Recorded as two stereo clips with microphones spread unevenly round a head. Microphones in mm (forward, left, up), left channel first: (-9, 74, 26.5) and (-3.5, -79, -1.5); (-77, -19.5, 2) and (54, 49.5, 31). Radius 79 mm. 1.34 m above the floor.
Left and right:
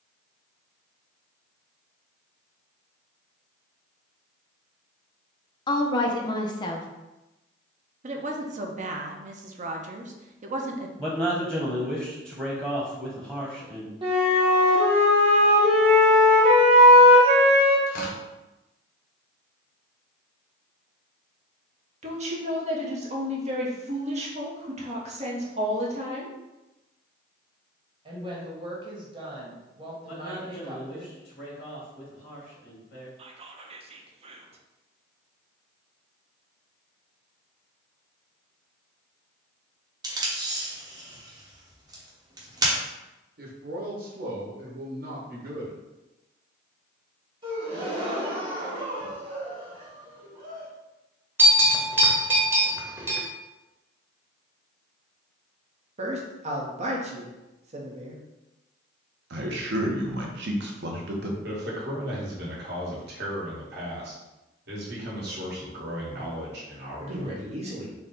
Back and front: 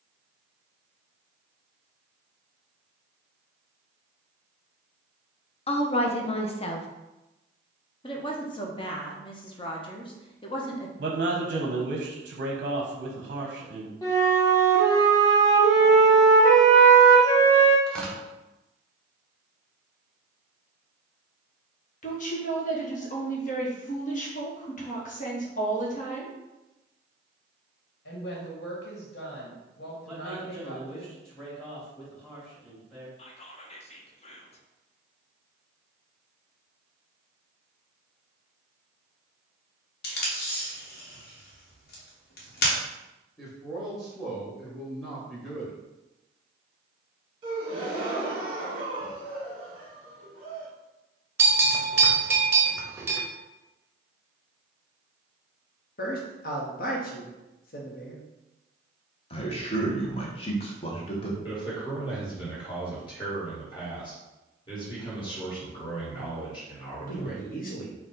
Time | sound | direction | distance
5.7 | a woman speaking | 155° left | 0.6 m
8.0 | a woman speaking | 105° right | 0.6 m
11.0 | a man speaking | 10° right | 0.6 m
14.0 | a flute | 90° right | 0.8 m
17.9 | tearing paper | 120° left | 0.9 m
22.0 | a woman speaking | 125° right | 1.1 m
28.1 | a woman speaking | 145° right | 1.3 m
30.1 | a man speaking | 120° left | 1.9 m
33.2 | whispering | 125° right | 0.6 m
40.0 | tape being pulled | 150° right | 1.1 m
43.4 | a man speaking | 65° right | 1.3 m
47.4 | a gasp | 35° right | 1.0 m
51.4 | a bell | 5° right | 0.7 m
56.0 | a man speaking | 130° right | 0.9 m
59.3 | a man speaking | 95° right | 0.9 m
61.4 | a man speaking | 90° right | 1.6 m
67.0 | a man speaking | 130° right | 1.2 m